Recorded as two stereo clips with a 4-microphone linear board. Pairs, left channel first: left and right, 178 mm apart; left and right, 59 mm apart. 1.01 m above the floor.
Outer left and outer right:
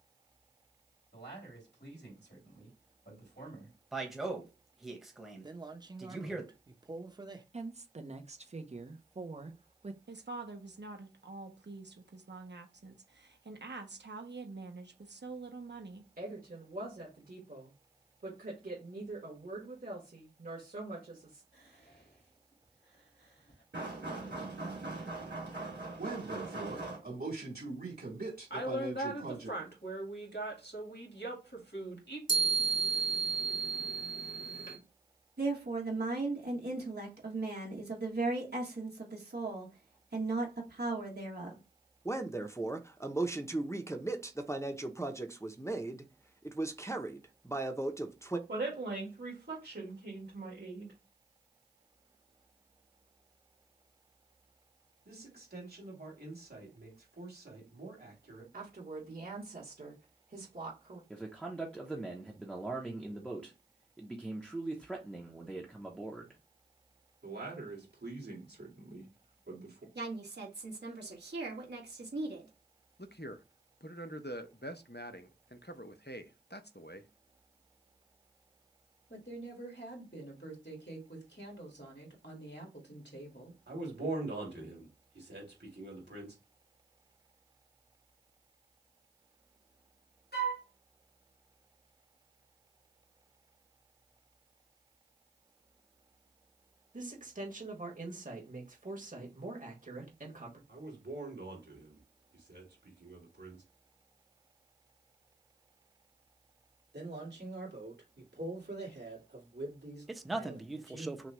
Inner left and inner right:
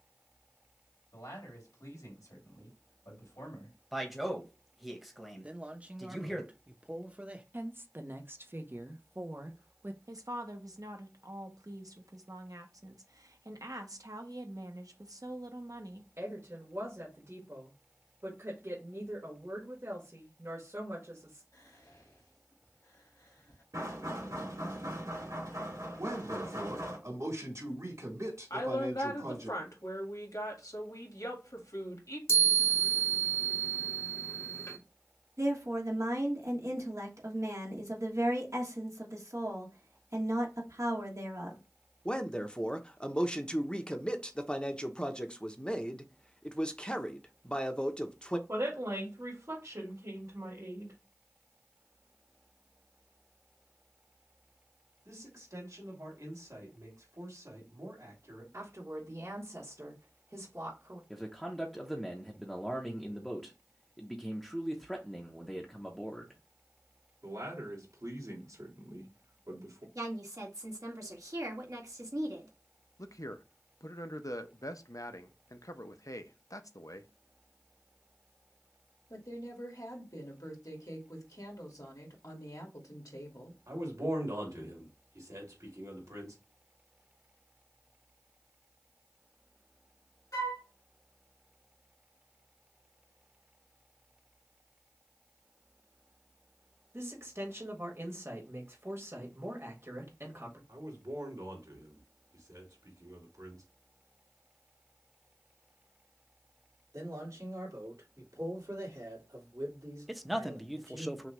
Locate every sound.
1.1 s a man speaking: 75° left (ahead or behind), 2.5 m
3.9 s a man speaking: centre (ahead or behind), 1.1 m
5.4 s a man speaking: 25° right (ahead or behind), 0.7 m
7.5 s a woman speaking: 40° right (ahead or behind), 0.7 m
10.1 s a woman speaking: 75° right (ahead or behind), 0.9 m
16.2 s a woman speaking: 55° right (ahead or behind), 1.6 m
21.5 s whispering: 75° left (ahead or behind), 1.7 m
23.7 s knocking: 90° right, 3 m
26.0 s a man speaking: 65° right (ahead or behind), 3 m
28.5 s a woman speaking: 75° left (ahead or behind), 1.7 m
32.3 s a chime: 50° left (ahead or behind), 1.6 m
35.4 s a woman speaking: 65° right (ahead or behind), 1.4 m
42.0 s a man speaking: 15° left (ahead or behind), 0.7 m
48.5 s a woman speaking: 70° right (ahead or behind), 2 m
55.0 s a man speaking: 65° right (ahead or behind), 2.5 m
58.5 s a woman speaking: 60° right (ahead or behind), 1.4 m
61.1 s a man speaking: 5° left (ahead or behind), 0.8 m
67.2 s a man speaking: 70° right (ahead or behind), 2.5 m
70.0 s a woman speaking: 75° right (ahead or behind), 1.8 m
73.0 s a man speaking: 70° left (ahead or behind), 0.6 m
79.1 s a woman speaking: 80° left, 1.9 m
83.7 s a man speaking: 70° right (ahead or behind), 2.5 m
90.3 s a flute: 70° left (ahead or behind), 1.7 m
96.9 s a man speaking: 50° right (ahead or behind), 1.7 m
100.7 s a man speaking: 85° right, 3 m
106.9 s a man speaking: 75° right (ahead or behind), 2.5 m
110.1 s a man speaking: centre (ahead or behind), 0.6 m